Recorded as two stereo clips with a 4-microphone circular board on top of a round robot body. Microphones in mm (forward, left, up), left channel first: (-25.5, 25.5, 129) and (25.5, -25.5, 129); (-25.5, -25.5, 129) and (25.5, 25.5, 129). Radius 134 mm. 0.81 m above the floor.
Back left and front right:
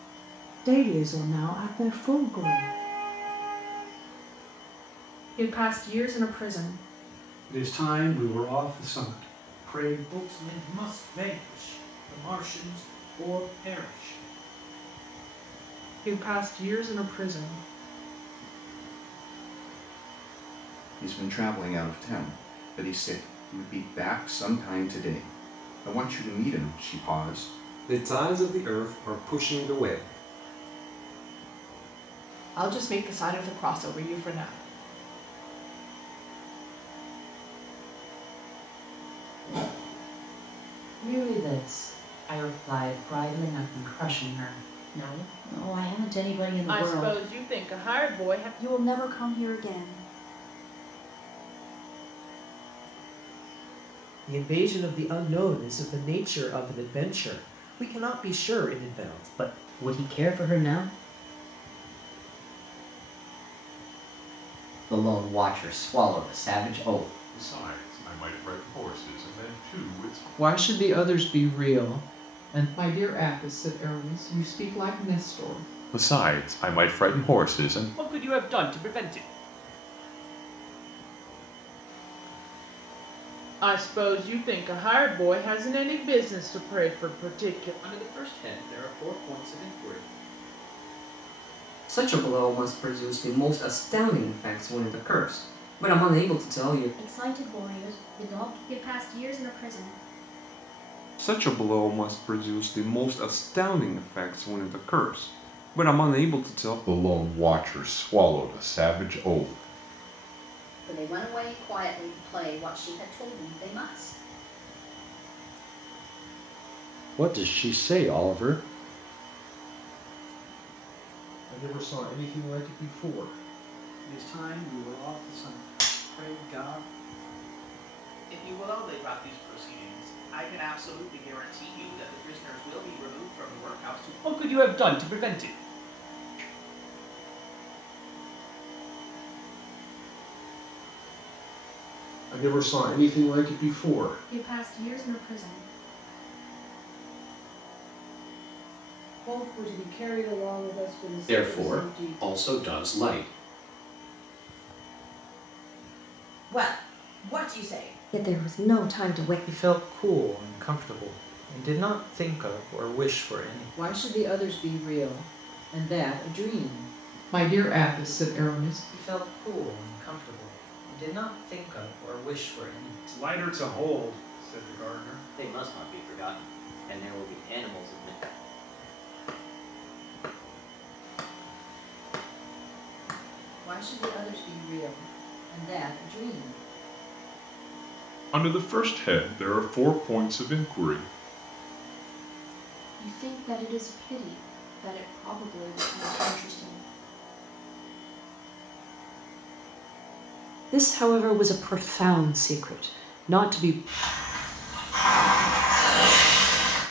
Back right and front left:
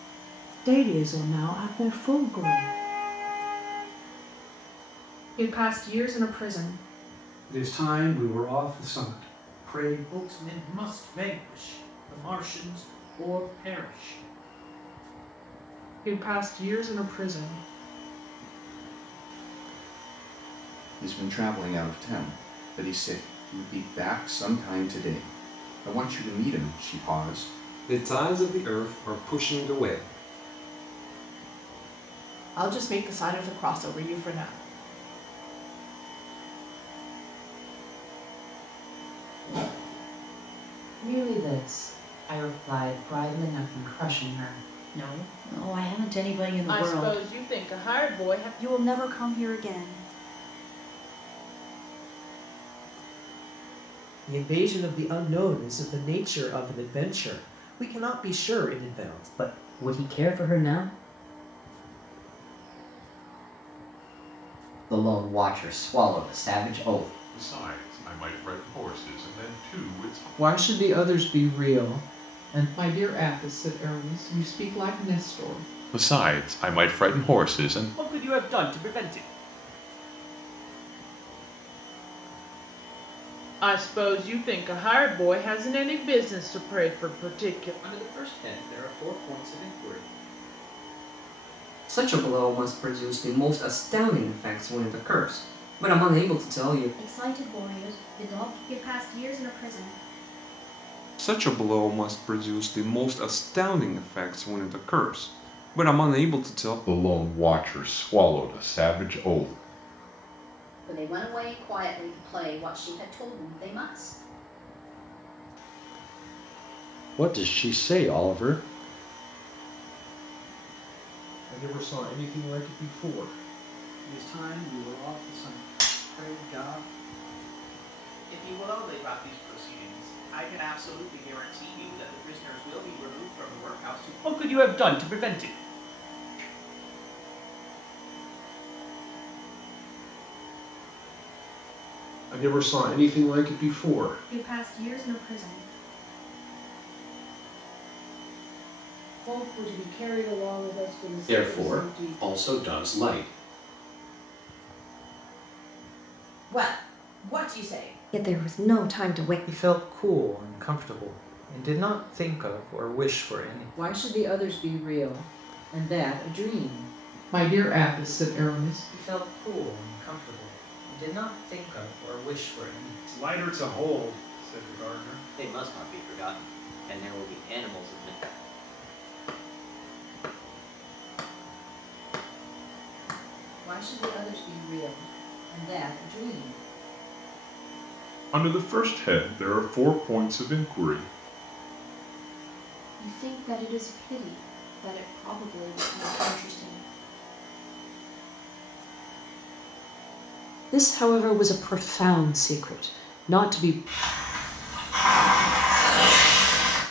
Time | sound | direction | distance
0.7 | a woman speaking | straight ahead | 1.4 m
2.4 | a flute | 15° right | 0.7 m
5.4 | a woman speaking | 70° left | 1.7 m
7.5 | a man speaking | 55° left | 1.6 m
10.1 | a man speaking | 10° right | 1.1 m
16.1 | a woman speaking | 10° left | 0.8 m
21.0 | a man speaking | 65° left | 1.0 m
27.9 | a man speaking | 65° right | 1.1 m
32.6 | a woman speaking | 20° left | 1.0 m
39.5 | a whoosh | 30° left | 1.4 m
41.0 | a woman speaking | 35° left | 2.5 m
44.9 | a woman speaking | 150° left | 1.2 m
46.7 | a woman speaking | 105° right | 0.6 m
48.6 | a woman speaking | 140° left | 0.6 m
54.3 | a man speaking | 5° left | 0.7 m
59.4 | a man speaking | 150° right | 0.6 m
64.9 | a man speaking | 15° left | 1.6 m
67.3 | a man speaking | 130° left | 1.5 m
70.4 | a woman speaking | 60° left | 0.7 m
72.8 | a woman speaking | 80° left | 1.5 m
75.9 | a man speaking | 120° left | 0.5 m
78.0 | a man speaking | 25° left | 0.7 m
83.6 | a woman speaking | 35° right | 0.5 m
87.8 | a man speaking | 20° left | 2.0 m
91.9 | a man speaking | 85° left | 1.1 m
97.0 | a woman speaking | 15° left | 1.3 m
98.7 | a woman speaking | straight ahead | 1.4 m
101.2 | a man speaking | 140° left | 0.6 m
106.9 | a man speaking | 80° right | 0.7 m
110.9 | a woman speaking | 15° left | 2.5 m
117.2 | a man speaking | 80° right | 0.5 m
121.5 | a man speaking | 170° left | 0.6 m
124.0 | a man speaking | 35° left | 2 m
125.8 | breaking glass | 85° left | 1.0 m
128.3 | a woman speaking | 20° left | 2 m
134.2 | a man speaking | 30° right | 0.7 m
136.4 | a finger snap | 40° left | 1.9 m
142.3 | a man speaking | 120° left | 1.1 m
144.3 | a woman speaking | 120° left | 1.4 m
149.2 | a woman speaking | 50° left | 2 m
151.3 | a man speaking | 40° left | 1.8 m
156.5 | a woman speaking | 30° left | 2 m
158.1 | a woman speaking | 145° left | 0.7 m
159.5 | a man speaking | straight ahead | 0.6 m
163.8 | a woman speaking | 85° left | 0.9 m
167.3 | a woman speaking | 40° left | 0.8 m
168.9 | a man speaking | 45° left | 2 m
173.1 | a man speaking | 25° left | 1.6 m
175.4 | a man speaking | 110° left | 1.1 m
178.2 | chopping | straight behind | 0.5 m
183.6 | a woman speaking | 55° left | 2.5 m
188.3 | a man speaking | 50° left | 0.8 m
193.0 | a woman speaking | 10° left | 1.7 m
195.8 | cutlery clinking | 5° left | 1.2 m
200.7 | a woman speaking | 100° right | 0.5 m
203.9 | a hiss | 95° left | 1.0 m